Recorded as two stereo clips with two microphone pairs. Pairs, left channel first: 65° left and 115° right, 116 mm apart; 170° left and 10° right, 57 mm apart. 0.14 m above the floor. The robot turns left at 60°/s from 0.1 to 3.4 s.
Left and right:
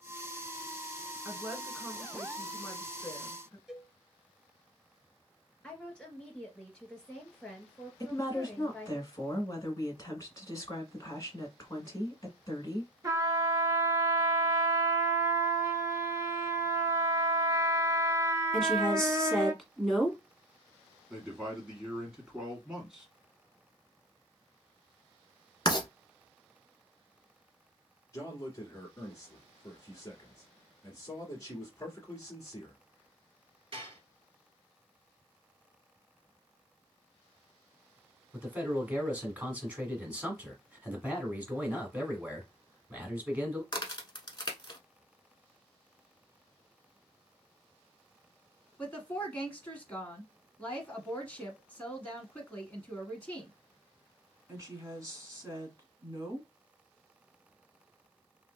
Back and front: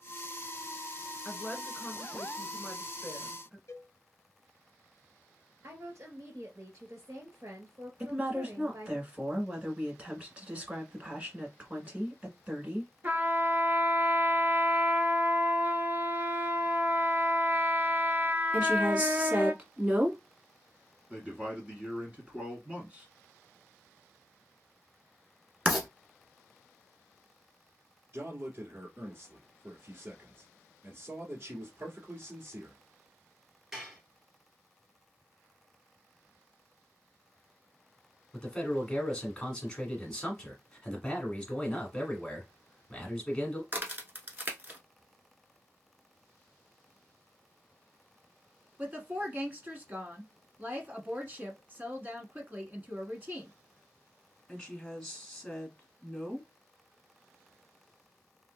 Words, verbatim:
I've left the conversation to my despair. I wrote immediately to the same friend for It matters not, by... therefore, whether we attempt to describe the passion at twenty, at thirty. And she has said no? They divided the year into twelve months. John looked at her earnestly for a few seconds and saw that she was perfectly sincere. With the federal garrison concentrated in Sumter and the batteries going up everywhere, matters begin to... With the four gangsters gone, life aboard ship settled down quickly into a routine. And she has said no?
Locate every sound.
1.2 s a woman speaking: 175° left, 1.3 m; by 3.6 s 45° left, 1.3 m
3.7 s a cowbell: 155° left, 1.0 m
5.6 s a woman speaking: 15° right, 2 m
8.0 s a woman speaking: 35° left, 1.6 m
13.0 s a trumpet: 60° right, 0.7 m
18.5 s a woman speaking: 15° right, 1.4 m
21.1 s a man speaking: 35° right, 1.4 m
25.6 s writing: 75° left, 1.3 m
28.1 s a man speaking: 15° left, 1.7 m
33.7 s dishes clattering: 90° right, 2 m
38.3 s a man speaking: 165° right, 1.2 m
43.7 s a crack: 35° left, 0.8 m
48.8 s a woman speaking: straight ahead, 1.3 m
54.5 s a woman speaking: 115° right, 1.6 m